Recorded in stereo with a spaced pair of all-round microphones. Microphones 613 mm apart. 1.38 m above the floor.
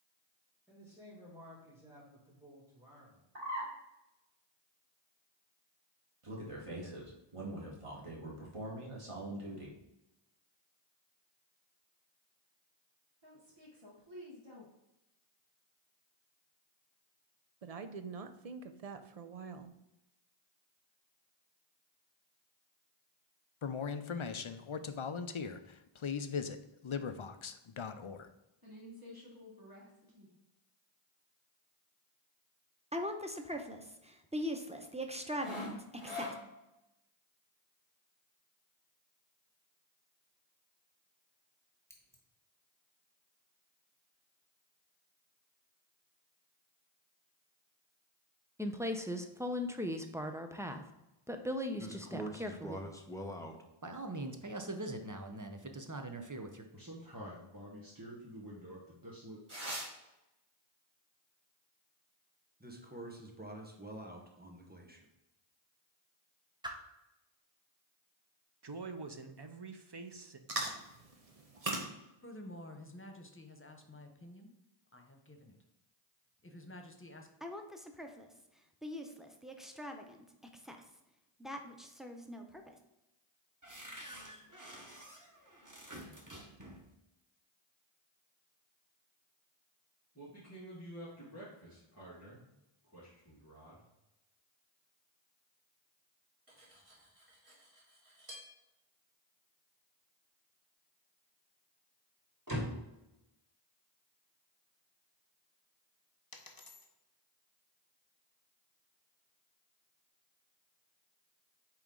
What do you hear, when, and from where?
0.7 s a man speaking: 5° right (ahead or behind), 2 m
3.4 s a bird: 80° right, 2 m
6.2 s a man speaking: 55° right (ahead or behind), 1.6 m
13.2 s a woman speaking: 45° right (ahead or behind), 1.2 m
17.6 s a woman speaking: 70° right (ahead or behind), 0.6 m
23.6 s a man speaking: 55° left (ahead or behind), 0.5 m
28.6 s a woman speaking: 35° right (ahead or behind), 2.5 m
32.9 s a woman speaking: 10° right (ahead or behind), 0.6 m
35.4 s sawing: 55° left (ahead or behind), 2 m
41.9 s scissors: 5° left (ahead or behind), 1.2 m
48.6 s a woman speaking: 5° right (ahead or behind), 0.5 m
51.8 s a man speaking: 5° left (ahead or behind), 0.8 m
53.8 s a man speaking: 30° right (ahead or behind), 0.7 m
56.7 s a man speaking: 35° right (ahead or behind), 1.0 m
59.5 s tearing paper: 50° right (ahead or behind), 3.5 m
62.6 s a man speaking: 15° right (ahead or behind), 1.0 m
66.6 s a whoosh: 5° right (ahead or behind), 0.7 m
68.6 s a man speaking: 45° right (ahead or behind), 0.6 m
70.5 s chewing: 70° right (ahead or behind), 1.0 m
72.2 s a woman speaking: 20° left (ahead or behind), 0.8 m
77.4 s a woman speaking: centre (ahead or behind), 0.6 m
83.6 s a cupboard door: 30° right (ahead or behind), 1.0 m
90.2 s a man speaking: 25° left (ahead or behind), 1.9 m
96.5 s cutlery clinking: 60° right (ahead or behind), 1.9 m
102.5 s a door slam: 30° right (ahead or behind), 1.8 m
106.3 s a dropped coin: 35° left (ahead or behind), 0.8 m